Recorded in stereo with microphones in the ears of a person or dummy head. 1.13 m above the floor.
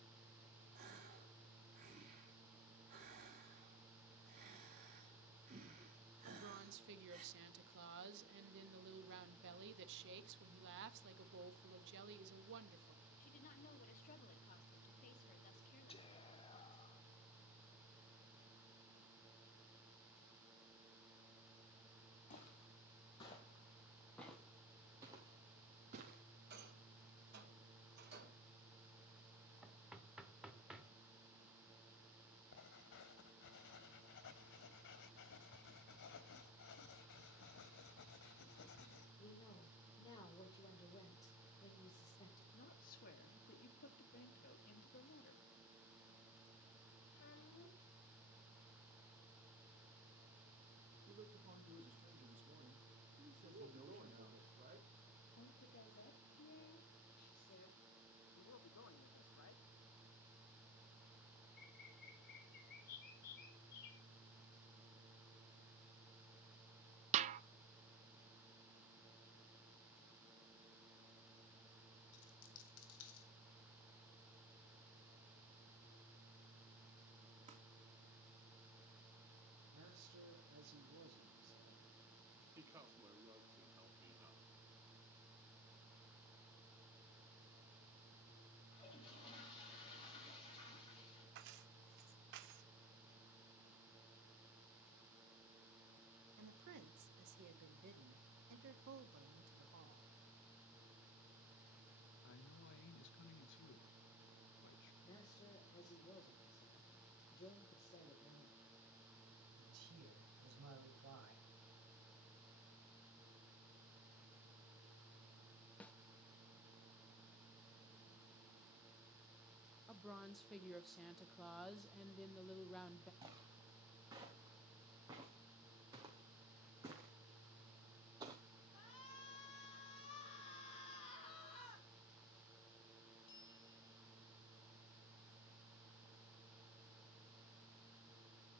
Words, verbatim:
A bronze figure of Santa Claus, and in the little round belly that shakes when he laughs like a bowl full of jelly is wonderful. She did not know what a struggle it cost him to face her thus carelessly. You know now what you underwent when you suspected. Not swear that you put the raincoat into the letter. How? You looked upon you as a stranger this morning. He says he knows you now, right? Won't you guys up? Yeah, she said. You will be going with us, right? Master as he was of himself. Because my rugs can help me up. And the prince, as he had been bidden, entered boldly into the hall. I know I ain't as cunning as you, quite sure. Master as he was of himself, Jane could say it no more. And here was my reply. A bronze figure of Santa Claus, and in the little round belly.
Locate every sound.
0.8 s a gasp: 50° right (ahead or behind), 2 m
6.2 s a woman speaking: 50° right (ahead or behind), 1.5 m
13.2 s a woman speaking: 50° left (ahead or behind), 1.9 m
15.9 s whispering: 20° left (ahead or behind), 1.0 m
22.3 s footsteps: 45° left (ahead or behind), 4 m; by 26.2 s 40° right (ahead or behind), 3 m
26.5 s a rattle: 55° right (ahead or behind), 1.6 m
29.6 s knocking: 10° right (ahead or behind), 1.3 m
32.5 s writing: 55° left (ahead or behind), 1.3 m
39.2 s a woman speaking: 30° left (ahead or behind), 3.5 m
42.5 s a woman speaking: 55° left (ahead or behind), 2.5 m
47.1 s a child speaking: 60° left (ahead or behind), 1.9 m
51.1 s a man speaking: 40° right (ahead or behind), 1.7 m
53.4 s a man speaking: 50° right (ahead or behind), 3 m
55.4 s a woman speaking: 50° left (ahead or behind), 2.5 m
58.3 s a man speaking: 75° left (ahead or behind), 1.0 m
61.6 s a bird: 55° left (ahead or behind), 4 m
67.1 s a snare drum: 30° right (ahead or behind), 0.6 m
72.1 s a dropped coin: 75° left (ahead or behind), 1.8 m
77.5 s crumpling: 40° right (ahead or behind), 1.5 m
79.7 s a man speaking: 75° right (ahead or behind), 2 m
82.5 s a man speaking: 10° right (ahead or behind), 2 m
88.7 s a toilet flushing: 35° left (ahead or behind), 5.5 m
91.3 s keys jangling: 65° right (ahead or behind), 0.6 m
96.4 s a woman speaking: 65° right (ahead or behind), 1.6 m
102.2 s a man speaking: 65° left (ahead or behind), 0.9 m
105.0 s a man speaking: 25° left (ahead or behind), 2.5 m
109.6 s a man speaking: 85° right, 6 m
115.8 s a snare drum: 10° left (ahead or behind), 0.6 m
119.9 s a woman speaking: 5° right (ahead or behind), 0.5 m
123.2 s footsteps: 10° right (ahead or behind), 4.5 m; by 128.4 s 15° right (ahead or behind), 1.6 m
128.7 s a shout: 40° left (ahead or behind), 6 m
133.3 s a bell: 70° left (ahead or behind), 3 m